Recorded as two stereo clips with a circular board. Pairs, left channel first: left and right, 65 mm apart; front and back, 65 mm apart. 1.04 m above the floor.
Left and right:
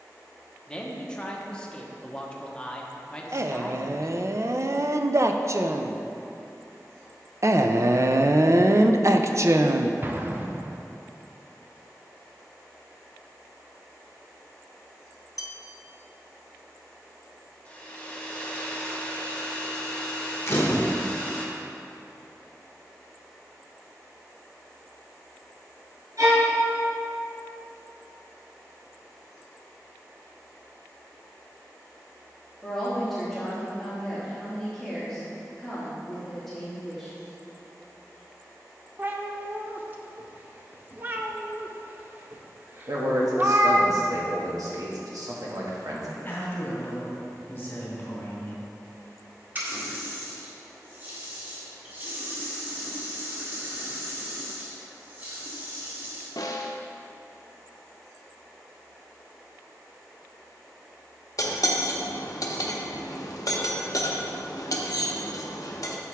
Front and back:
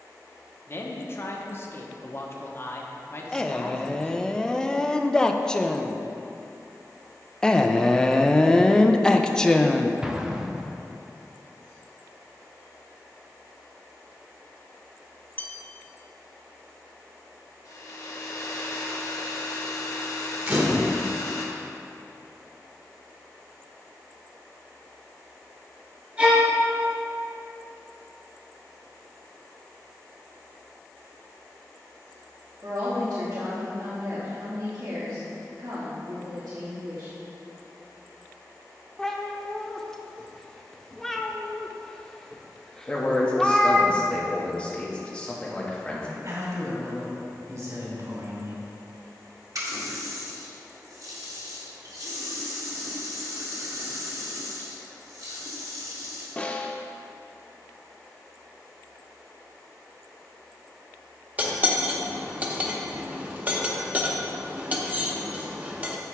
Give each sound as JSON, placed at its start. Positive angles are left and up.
{"t": 0.7, "sound": "a man speaking", "azimuth_deg": 20, "distance_m": 1.0}
{"t": 3.3, "sound": "a man speaking", "azimuth_deg": -75, "distance_m": 0.5}
{"t": 10.0, "sound": "an explosion", "azimuth_deg": -105, "distance_m": 0.6}
{"t": 15.4, "sound": "a bell", "azimuth_deg": 65, "distance_m": 0.6}
{"t": 17.6, "sound": "a hair dryer", "azimuth_deg": 20, "distance_m": 1.3}
{"t": 20.5, "sound": "a camera shutter", "azimuth_deg": 130, "distance_m": 1.3}
{"t": 26.2, "sound": "a violin", "azimuth_deg": -110, "distance_m": 2.5}
{"t": 32.6, "sound": "a woman speaking", "azimuth_deg": 175, "distance_m": 2.5}
{"t": 39.0, "sound": "a cat meowing", "azimuth_deg": -80, "distance_m": 0.7}
{"t": 42.9, "sound": "a man speaking", "azimuth_deg": -75, "distance_m": 1.8}
{"t": 46.2, "sound": "a man speaking", "azimuth_deg": 150, "distance_m": 3.0}
{"t": 49.5, "sound": "a running tap", "azimuth_deg": -150, "distance_m": 1.8}
{"t": 56.4, "sound": "a snare drum", "azimuth_deg": 70, "distance_m": 0.7}
{"t": 61.4, "sound": "cutlery clinking", "azimuth_deg": 115, "distance_m": 0.9}